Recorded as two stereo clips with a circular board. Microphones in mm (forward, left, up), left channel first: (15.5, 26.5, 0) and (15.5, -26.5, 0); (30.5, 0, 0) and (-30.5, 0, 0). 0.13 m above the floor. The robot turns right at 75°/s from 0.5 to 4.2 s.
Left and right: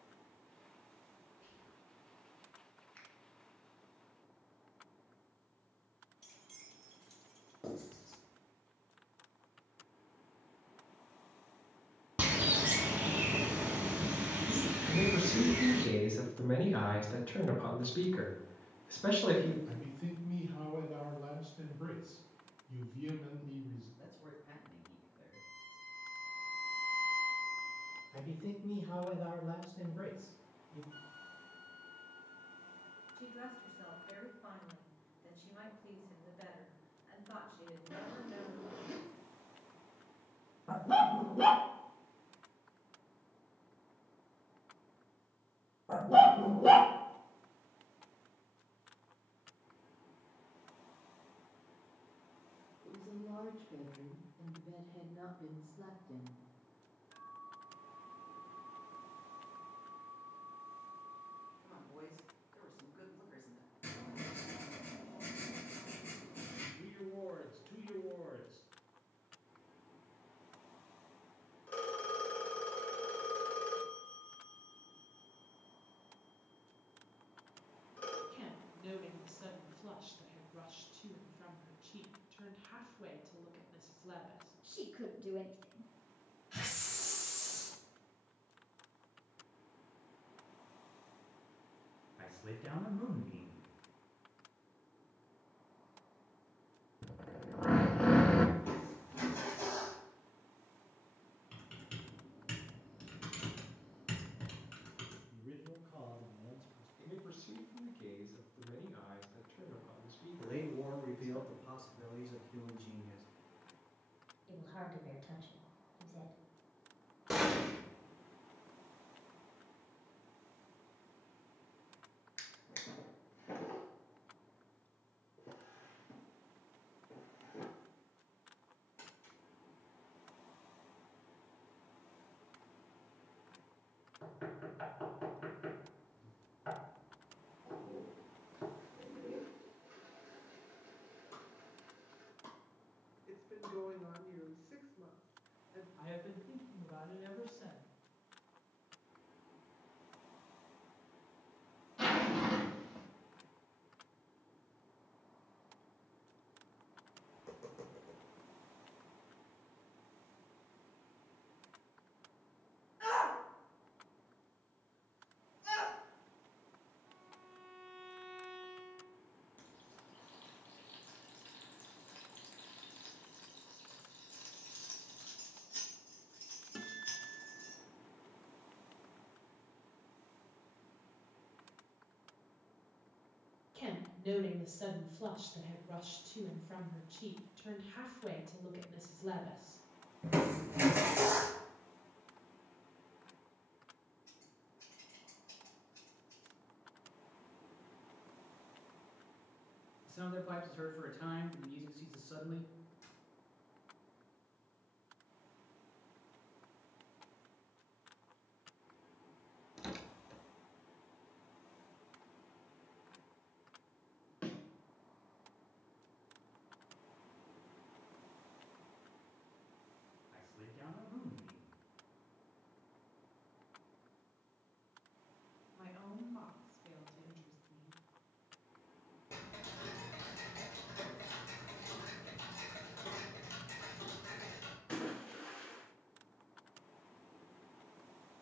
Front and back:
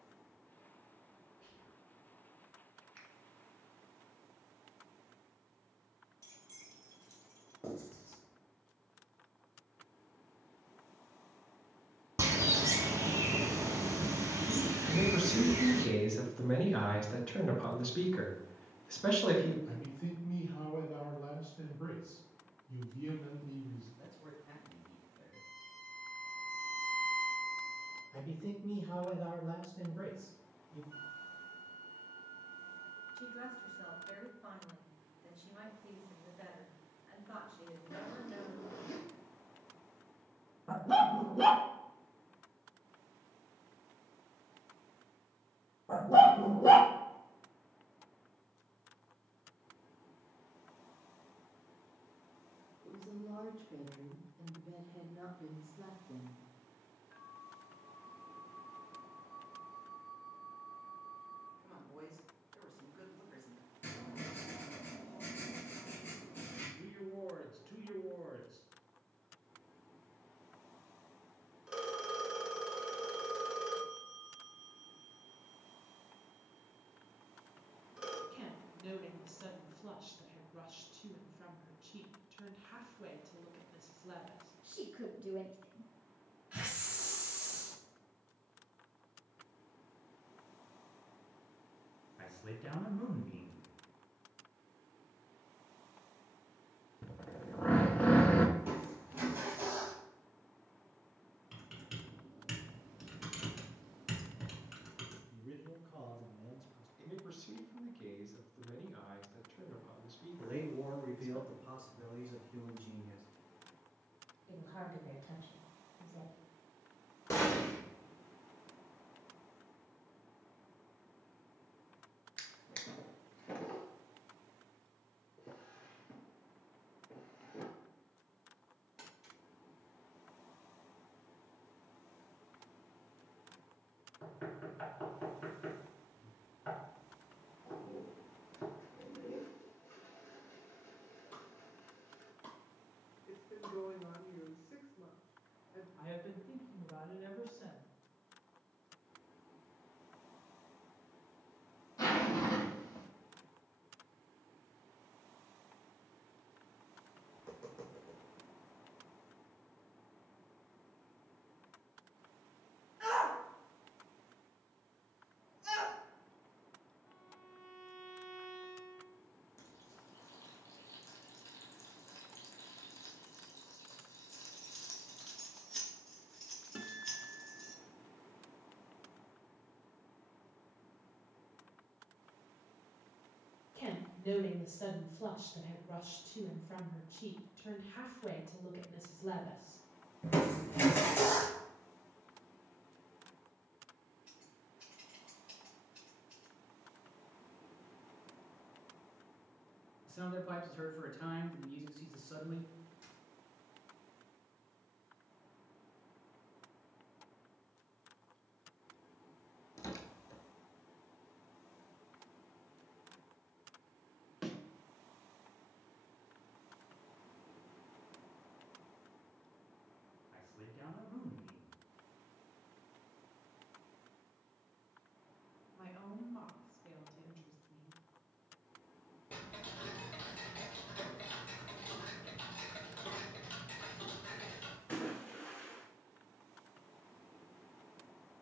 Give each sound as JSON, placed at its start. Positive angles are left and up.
{"t": 1.4, "sound": "whispering", "azimuth_deg": -90, "distance_m": 2.0}
{"t": 3.0, "sound": "a finger snap", "azimuth_deg": 50, "distance_m": 1.0}
{"t": 6.2, "sound": "keys jangling", "azimuth_deg": 10, "distance_m": 1.7}
{"t": 7.6, "sound": "writing", "azimuth_deg": 10, "distance_m": 2.0}
{"t": 12.2, "sound": "a bird", "azimuth_deg": -145, "distance_m": 1.1}
{"t": 14.9, "sound": "a man speaking", "azimuth_deg": 65, "distance_m": 1.4}
{"t": 19.6, "sound": "a man speaking", "azimuth_deg": 10, "distance_m": 1.8}
{"t": 24.0, "sound": "a man speaking", "azimuth_deg": 80, "distance_m": 2.5}
{"t": 25.3, "sound": "a violin", "azimuth_deg": 75, "distance_m": 2.0}
{"t": 28.1, "sound": "a man speaking", "azimuth_deg": 65, "distance_m": 1.9}
{"t": 30.9, "sound": "a flute", "azimuth_deg": 135, "distance_m": 0.9}
{"t": 33.1, "sound": "a woman speaking", "azimuth_deg": 115, "distance_m": 1.9}
{"t": 37.9, "sound": "a zipper", "azimuth_deg": -25, "distance_m": 1.6}
{"t": 40.7, "sound": "a dog barking", "azimuth_deg": 80, "distance_m": 0.6}
{"t": 45.9, "sound": "a dog barking", "azimuth_deg": 25, "distance_m": 1.6}
{"t": 52.8, "sound": "a woman speaking", "azimuth_deg": 95, "distance_m": 1.7}
{"t": 57.1, "sound": "a flute", "azimuth_deg": 90, "distance_m": 0.7}
{"t": 61.6, "sound": "a woman speaking", "azimuth_deg": 105, "distance_m": 2.0}
{"t": 63.8, "sound": "writing", "azimuth_deg": 50, "distance_m": 1.7}
{"t": 66.8, "sound": "a man speaking", "azimuth_deg": 65, "distance_m": 1.1}
{"t": 71.7, "sound": "a phone ringing", "azimuth_deg": 115, "distance_m": 0.8}
{"t": 78.3, "sound": "a woman speaking", "azimuth_deg": -115, "distance_m": 1.1}
{"t": 84.6, "sound": "a woman speaking", "azimuth_deg": -130, "distance_m": 1.3}
{"t": 86.5, "sound": "a hiss", "azimuth_deg": 165, "distance_m": 1.0}
{"t": 92.2, "sound": "a man speaking", "azimuth_deg": -60, "distance_m": 1.3}
{"t": 97.0, "sound": "a drill", "azimuth_deg": 35, "distance_m": 0.5}
{"t": 98.6, "sound": "crushing", "azimuth_deg": 125, "distance_m": 1.7}
{"t": 101.5, "sound": "typing on a keyboard", "azimuth_deg": 105, "distance_m": 1.2}
{"t": 105.3, "sound": "a man speaking", "azimuth_deg": -110, "distance_m": 1.2}
{"t": 107.0, "sound": "a man speaking", "azimuth_deg": 90, "distance_m": 1.2}
{"t": 110.4, "sound": "a man speaking", "azimuth_deg": 145, "distance_m": 1.5}
{"t": 114.5, "sound": "a woman speaking", "azimuth_deg": 15, "distance_m": 2.0}
{"t": 117.3, "sound": "a gunshot", "azimuth_deg": -5, "distance_m": 1.3}
{"t": 122.4, "sound": "a drawer", "azimuth_deg": 65, "distance_m": 0.8}
{"t": 129.0, "sound": "crumpling", "azimuth_deg": 100, "distance_m": 1.9}
{"t": 134.2, "sound": "knocking", "azimuth_deg": 35, "distance_m": 1.1}
{"t": 137.7, "sound": "a toilet flushing", "azimuth_deg": -35, "distance_m": 1.1}
{"t": 141.3, "sound": "a pop", "azimuth_deg": 60, "distance_m": 0.8}
{"t": 143.3, "sound": "a woman speaking", "azimuth_deg": -5, "distance_m": 1.7}
{"t": 146.0, "sound": "a woman speaking", "azimuth_deg": 45, "distance_m": 1.6}
{"t": 152.0, "sound": "a zipper", "azimuth_deg": 10, "distance_m": 1.2}
{"t": 157.4, "sound": "tapping", "azimuth_deg": 75, "distance_m": 1.8}
{"t": 163.0, "sound": "a shout", "azimuth_deg": 110, "distance_m": 1.8}
{"t": 167.1, "sound": "a violin", "azimuth_deg": 0, "distance_m": 1.2}
{"t": 169.6, "sound": "frying", "azimuth_deg": 35, "distance_m": 0.9}
{"t": 174.3, "sound": "keys jangling", "azimuth_deg": 80, "distance_m": 1.4}
{"t": 176.8, "sound": "a guitar", "azimuth_deg": -170, "distance_m": 0.6}
{"t": 183.7, "sound": "a woman speaking", "azimuth_deg": 0, "distance_m": 2.0}
{"t": 190.2, "sound": "crushing", "azimuth_deg": -45, "distance_m": 0.9}
{"t": 194.3, "sound": "scissors", "azimuth_deg": 105, "distance_m": 2.5}
{"t": 200.1, "sound": "a man speaking", "azimuth_deg": 55, "distance_m": 1.3}
{"t": 203.0, "sound": "a dropped coin", "azimuth_deg": 110, "distance_m": 1.8}
{"t": 209.8, "sound": "tearing paper", "azimuth_deg": -10, "distance_m": 0.5}
{"t": 214.4, "sound": "a thud", "azimuth_deg": 100, "distance_m": 0.6}
{"t": 220.3, "sound": "a man speaking", "azimuth_deg": -5, "distance_m": 1.1}
{"t": 225.8, "sound": "a woman speaking", "azimuth_deg": 30, "distance_m": 1.0}
{"t": 229.3, "sound": "ticking", "azimuth_deg": 65, "distance_m": 0.5}
{"t": 234.9, "sound": "a splash", "azimuth_deg": 40, "distance_m": 1.2}